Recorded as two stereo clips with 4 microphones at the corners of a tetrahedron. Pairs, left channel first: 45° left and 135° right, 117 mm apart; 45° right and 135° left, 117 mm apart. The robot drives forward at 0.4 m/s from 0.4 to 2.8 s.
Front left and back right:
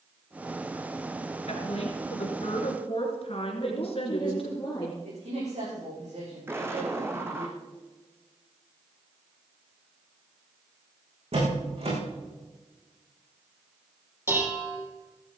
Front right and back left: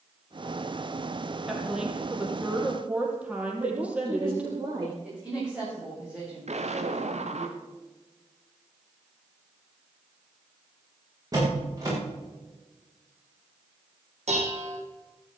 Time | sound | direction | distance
1.5 | a woman speaking | 50° left | 3 m
3.6 | a woman speaking | 85° left | 3 m
5.0 | a woman speaking | 145° right | 9.5 m
6.5 | an explosion | 155° left | 1.6 m
11.3 | a door slam | 165° right | 7.5 m
14.3 | dishes clattering | 155° left | 3.5 m